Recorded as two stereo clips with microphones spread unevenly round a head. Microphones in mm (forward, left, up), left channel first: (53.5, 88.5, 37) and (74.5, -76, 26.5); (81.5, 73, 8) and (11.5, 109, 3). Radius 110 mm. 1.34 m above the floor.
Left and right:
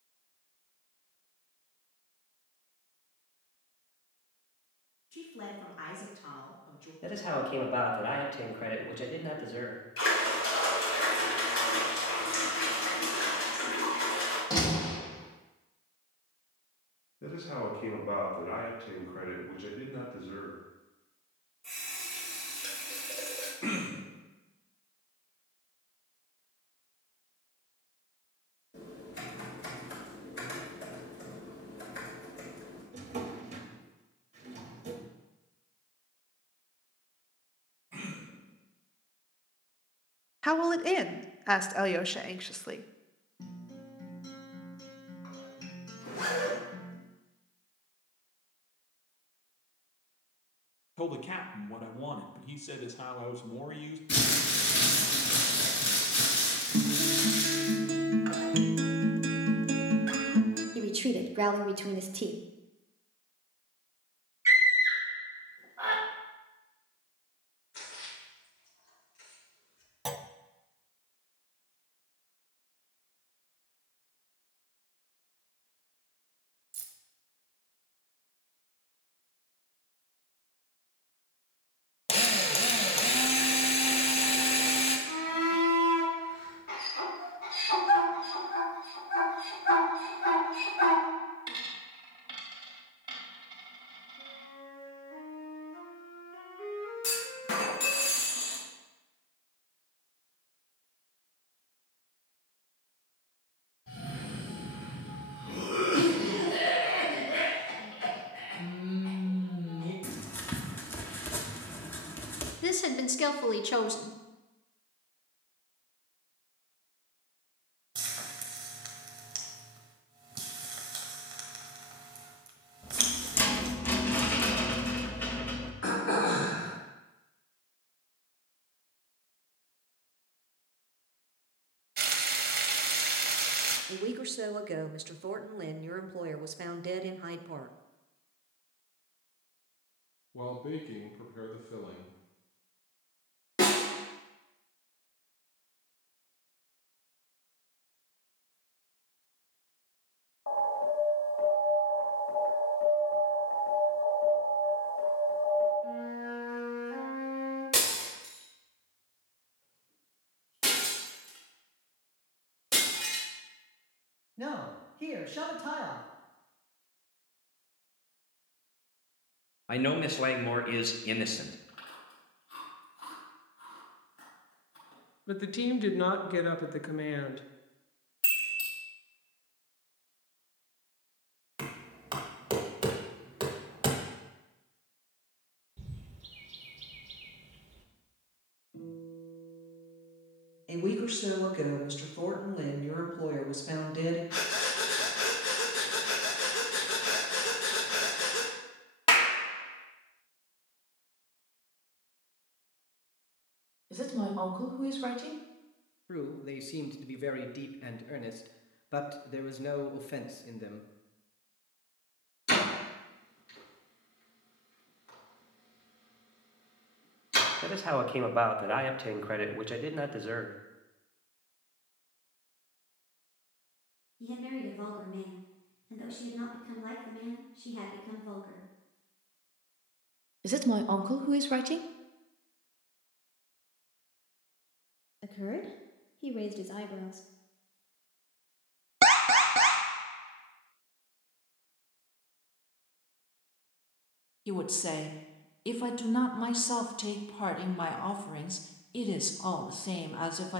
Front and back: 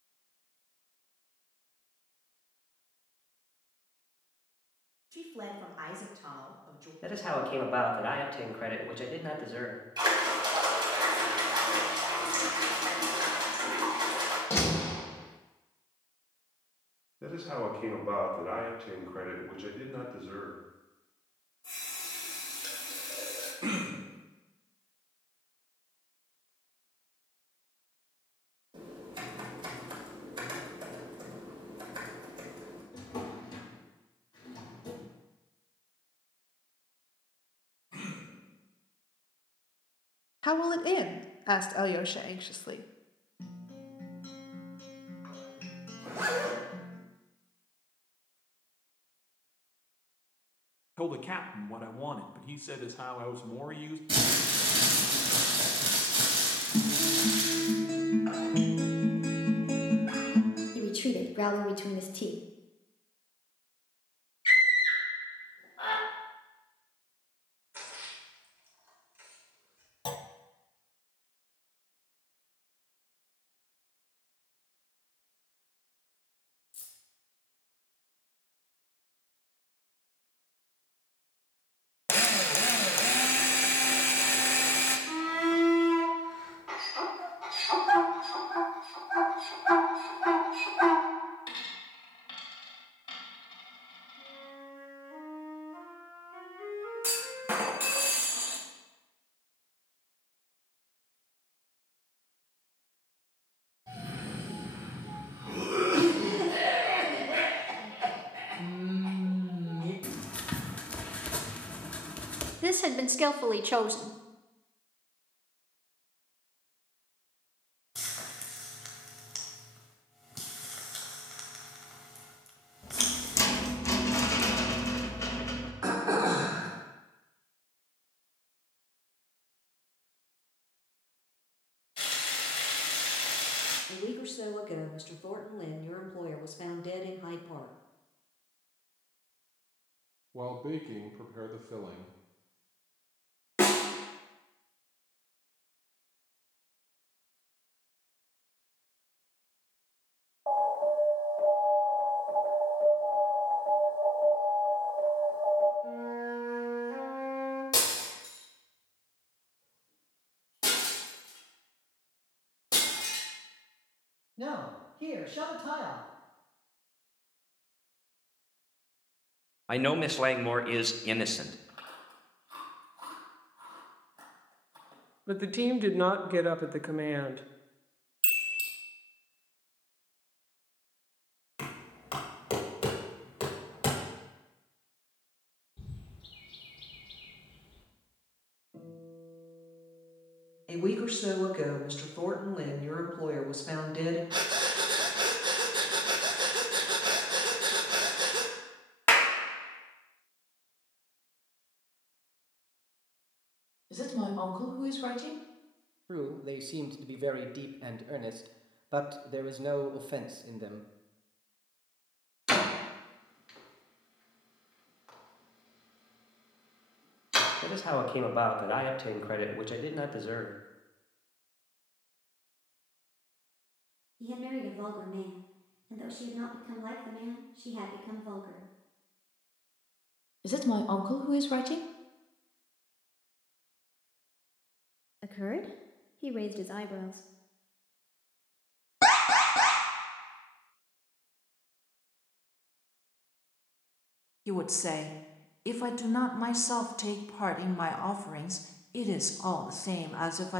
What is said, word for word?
That is how it came about that I obtained credit which I did not deserve. That is how it came about that I obtained credit which I did not deserve. How will it end? Asked Alyosha anxiously. Told the captain what I wanted, but he said as how I was more used. He retreated, growling between his teeth. This had been skillfully chosen. A week or so ago, Mister Thornton Lynn, your employer, was found dead in Hyde Park. While baking, prepare the filling. No, here, shut the tie off. I know Miss Langmore is innocent. But the team did not get up at the command. A week or so ago, Mister Thornton Lynn, your employer, was found dead. Is it my uncle who is writing? True, they seemed to be very deep and earnest, but there was no offense in them. That is how it came about that I obtained credit which I did not deserve. He had married a vulgar man, and though she had not become like the man, she had become vulgar. Is it my uncle who is writing? Occurred? He raised his eyebrows. He would say, if I do not myself take part in my offerings, it is all the same as if I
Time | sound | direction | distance
5.1 | a woman speaking | 110° left | 2 m
7.0 | a man speaking | 50° left | 2.5 m
10.0 | a splash | 120° left | 2.5 m
14.5 | a door slam | 30° left | 3 m
17.2 | a man speaking | 70° left | 1.9 m
21.6 | a running tap | 5° left | 3.5 m
23.6 | throat clearing | 160° left | 0.9 m
28.7 | typing on a keyboard | 140° left | 1.8 m
32.9 | a drawer | 40° right | 1.0 m
37.9 | throat clearing | 5° right | 3.5 m
40.4 | a woman speaking | 10° left | 0.5 m
43.4 | a guitar | 35° left | 2.5 m
46.0 | a zipper | 95° left | 3.5 m
51.0 | a man speaking | 45° left | 1.1 m
54.1 | crumpling | 135° left | 2.5 m
56.7 | a guitar | 110° right | 0.7 m
60.8 | a woman speaking | 25° right | 0.7 m
64.5 | a scream | 10° right | 2.5 m
67.7 | a splash | 90° left | 3.5 m
70.0 | a clunk | 5° left | 0.6 m
76.7 | keys jangling | 55° right | 0.8 m
82.1 | a drill | 40° left | 1.0 m
85.1 | a shout | 65° left | 4 m
91.5 | a dropped coin | 20° right | 1.7 m
94.2 | a flute | 95° left | 3.5 m
97.0 | a clunk | 90° left | 1.6 m
103.9 | a cough | 105° left | 3.5 m
110.0 | writing | 30° left | 1.0 m
112.6 | a woman speaking | 85° left | 0.7 m
118.0 | frying | 110° right | 1.1 m
122.8 | a rattle | 20° left | 0.9 m
125.8 | throat clearing | 105° left | 1.8 m
132.0 | frying | 60° right | 0.8 m
133.9 | a woman speaking | 50° right | 0.7 m
140.3 | a man speaking | 105° left | 0.7 m
143.6 | a snare drum | 35° left | 4.5 m
150.5 | an alarm | 125° left | 2.5 m
155.8 | a flute | 105° left | 3.5 m
157.7 | breaking glass | 10° left | 4.5 m
164.4 | a man speaking | 160° right | 1.1 m
169.7 | a man speaking | 60° left | 0.8 m
171.7 | chewing | 115° left | 3 m
175.3 | a woman speaking | 85° left | 0.6 m
178.2 | a chime | 145° left | 1.1 m
181.6 | knocking | 20° right | 1.8 m
185.8 | a bird | 30° right | 0.9 m
188.7 | a guitar | 105° left | 3 m
190.7 | a woman speaking | 50° left | 2 m
194.3 | breathing | 120° left | 0.8 m
199.1 | a clap | 35° left | 3 m
203.9 | a woman speaking | straight ahead | 2.5 m
206.1 | a man speaking | 135° left | 0.6 m
212.5 | a door slam | 70° left | 3.5 m
217.6 | a man speaking | straight ahead | 1.0 m
224.2 | a woman speaking | 140° left | 1.5 m
230.4 | a woman speaking | 35° right | 0.5 m
235.2 | a woman speaking | 45° left | 0.5 m
239.0 | an alarm | 70° right | 1.1 m
244.5 | a woman speaking | 35° left | 0.7 m